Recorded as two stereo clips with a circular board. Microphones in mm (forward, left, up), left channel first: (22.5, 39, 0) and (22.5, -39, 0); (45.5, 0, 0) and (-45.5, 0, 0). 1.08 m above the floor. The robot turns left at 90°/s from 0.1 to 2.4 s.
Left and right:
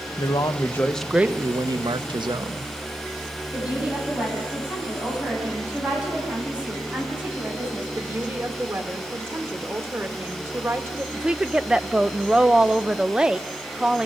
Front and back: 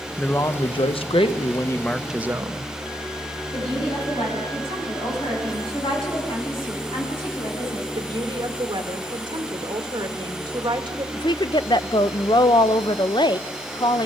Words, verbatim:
Milan rejoiced greatly when he marked the zone. The beauty of the weather could tempt old hurricanes to ride to the county seat, and particularly business. The beauty of the weather could tempt old hurricanes to ride to the... If we could get that boat and row all over the lake, calling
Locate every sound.
0.2 s a man speaking: 80° left, 0.7 m; by 2.7 s 125° right, 0.7 m
3.5 s a woman speaking: 20° right, 8.5 m
8.0 s a woman speaking: 145° right, 1.8 m
11.2 s a woman speaking: 10° right, 0.6 m